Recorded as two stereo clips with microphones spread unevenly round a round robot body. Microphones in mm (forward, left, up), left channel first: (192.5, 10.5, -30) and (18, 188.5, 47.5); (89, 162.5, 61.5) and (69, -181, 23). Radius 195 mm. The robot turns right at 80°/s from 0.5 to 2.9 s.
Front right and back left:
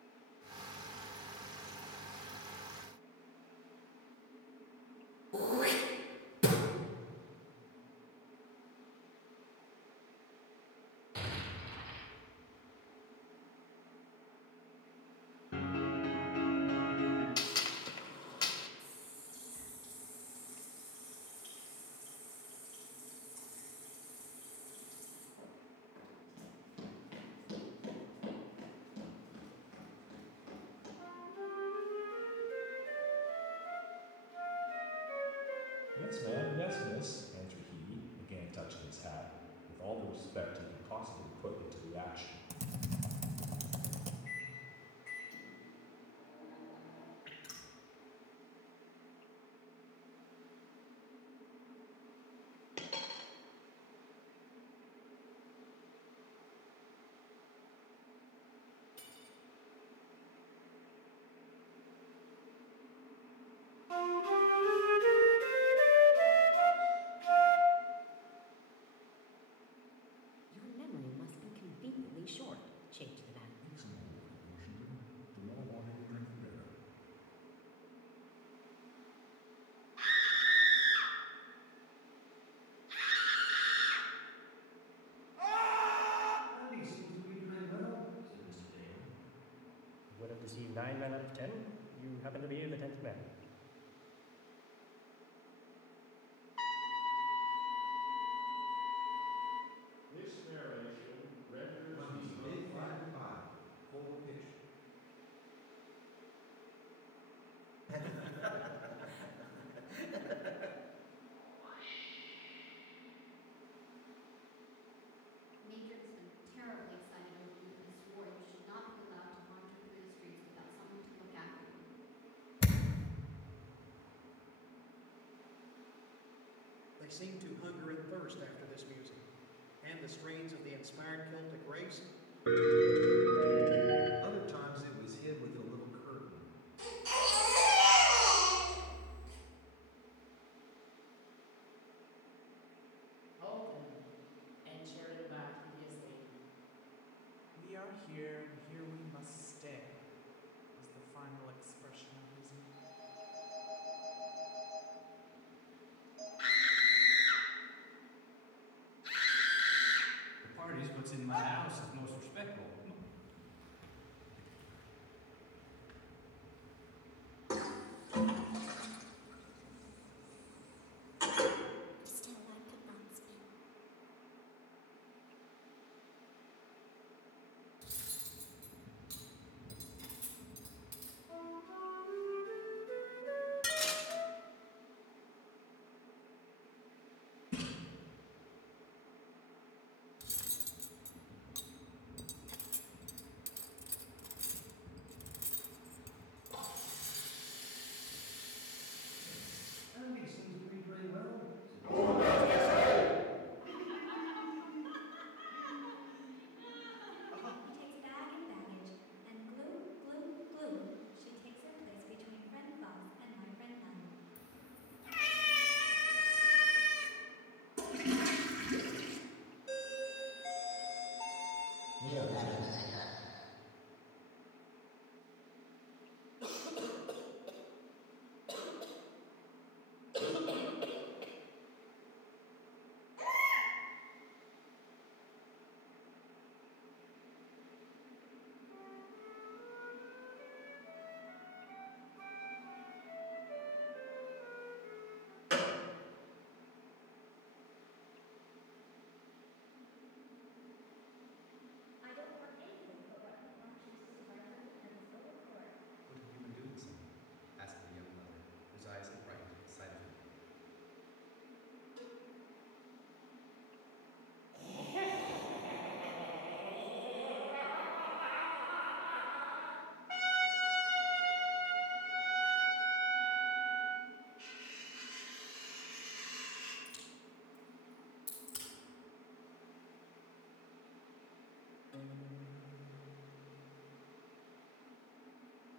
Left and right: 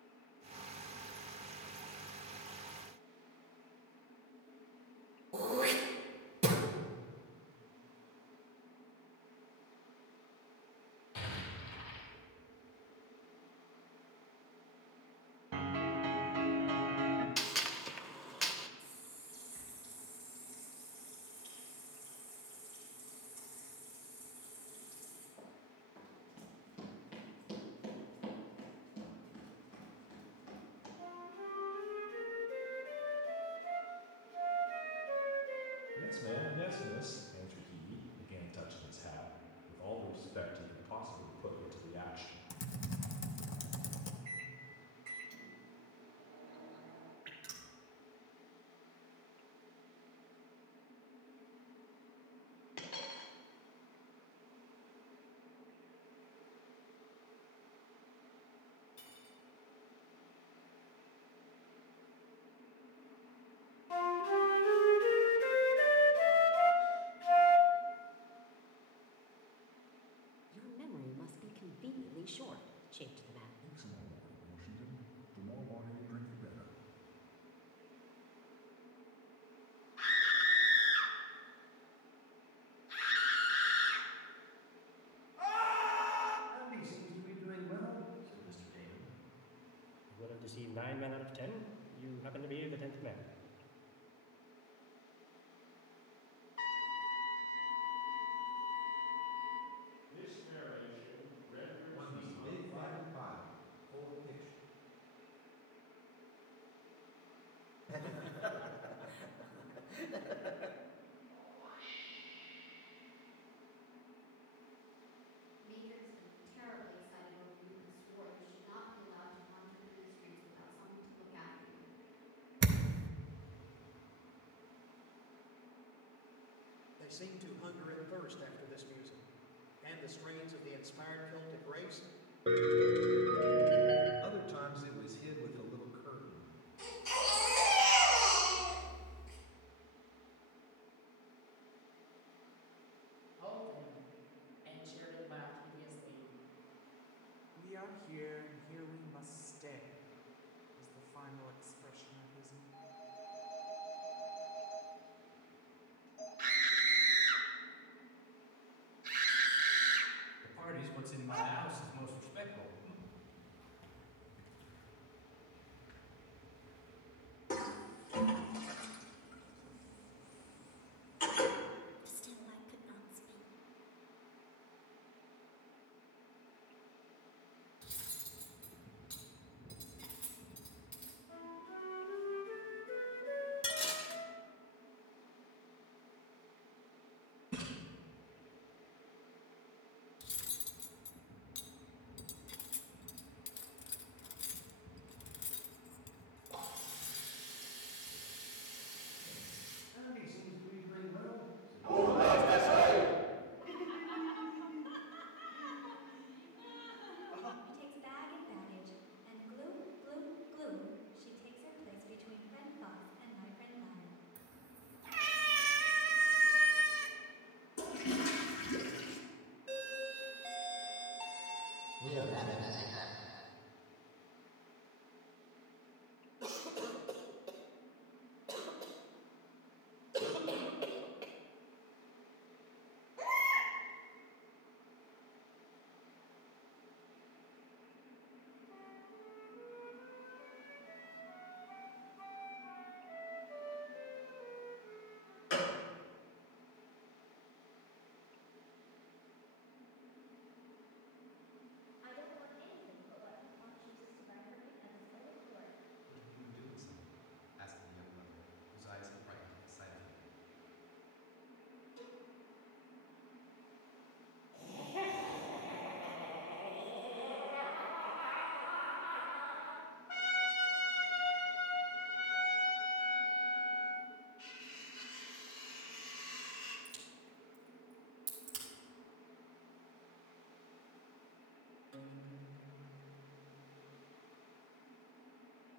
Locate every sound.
5.3 s throat clearing: 165° right, 1.1 m
11.2 s an explosion: 80° left, 3 m
15.5 s a piano: 100° right, 1.1 m
17.4 s a gunshot: 10° right, 0.7 m
18.8 s a running tap: 160° left, 3 m
25.4 s running footsteps: 170° left, 4.5 m; by 30.9 s 145° left, 7 m
31.0 s a flute: 160° right, 1.1 m
36.0 s a man speaking: 55° left, 1.7 m
42.5 s typing on a keyboard: 65° left, 0.7 m
44.2 s a microwave: 115° right, 1.1 m
47.2 s dripping: 145° right, 1.2 m
52.8 s a dropped coin: 75° left, 2 m
59.0 s cutlery clinking: 100° left, 2.5 m
63.9 s a flute: 120° left, 1.0 m
70.5 s a woman speaking: 10° right, 1.0 m
73.6 s a man speaking: 175° left, 2 m
80.0 s a scream: 135° left, 2 m
86.5 s a man speaking: 165° right, 3.5 m
90.1 s a man speaking: 25° left, 0.9 m
96.6 s a trumpet: 30° left, 1.0 m
100.1 s a man speaking: 120° left, 3.5 m
101.9 s a man speaking: 165° left, 1.8 m
107.9 s laughter: 160° left, 1.0 m
111.3 s a whoosh: 165° right, 2.5 m
115.6 s a woman speaking: 100° left, 3.5 m
122.6 s a thud: 65° right, 0.6 m
127.0 s a man speaking: 110° left, 1.6 m
132.5 s a piano: 160° right, 1.0 m
134.2 s a man speaking: 160° left, 1.3 m
136.8 s a baby crying: 155° left, 3.5 m
143.4 s a woman speaking: 165° left, 5 m
147.6 s a woman speaking: 5° left, 1.2 m
152.7 s a phone ringing: 120° left, 4.5 m
156.4 s a scream: 55° right, 1.4 m
160.4 s a man speaking: 105° left, 3 m
163.0 s footsteps: 175° right, 0.6 m; by 167.3 s 105° left, 5.5 m
167.5 s a toilet flushing: 35° left, 1.4 m
172.0 s a woman speaking: 40° left, 1.3 m
177.8 s cutlery clinking: 175° left, 1.1 m
181.3 s a flute: 40° left, 1.5 m
183.6 s dishes clattering: 10° left, 0.9 m
187.5 s a splash: 175° left, 3 m
190.2 s cutlery clinking: 40° left, 0.7 m
196.5 s a running tap: 170° right, 3 m
199.9 s a man speaking: 110° left, 3.5 m
201.8 s a shout: 80° right, 2.5 m
203.6 s laughter: 145° left, 1.5 m
207.7 s a woman speaking: 160° left, 3 m
214.3 s a cat meowing: 80° right, 1.6 m
217.8 s a toilet flushing: 105° left, 1.7 m
219.7 s a doorbell: 20° right, 1.6 m
226.4 s a cough: 140° right, 1.1 m
233.2 s a baby crying: 175° left, 3.5 m
238.7 s a flute: 130° left, 1.9 m
245.5 s a gunshot: 100° left, 2 m
252.0 s a woman speaking: 140° left, 2 m
256.1 s a man speaking: 85° left, 4.5 m
262.0 s a cowbell: 125° left, 3.5 m
264.5 s laughter: 125° left, 1.9 m
270.1 s a trumpet: 85° left, 4.5 m
274.4 s cutlery clinking: 130° left, 3 m
276.9 s a crack: 150° right, 2 m
281.9 s a guitar: 110° right, 1.3 m